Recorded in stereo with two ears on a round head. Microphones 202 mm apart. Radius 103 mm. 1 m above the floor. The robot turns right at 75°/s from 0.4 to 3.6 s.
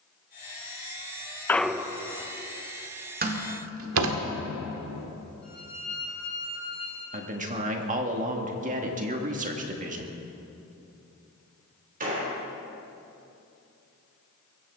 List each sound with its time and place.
1.5 s a clunk: 170° left, 0.5 m; by 2.1 s 145° right, 0.5 m
3.2 s a door slam: 45° right (ahead or behind), 1.7 m; by 4.2 s 70° right (ahead or behind), 1.7 m
5.4 s a violin: 5° left (ahead or behind), 7 m
7.1 s a man speaking: 35° right (ahead or behind), 1.9 m
12.0 s a gunshot: 35° right (ahead or behind), 2.5 m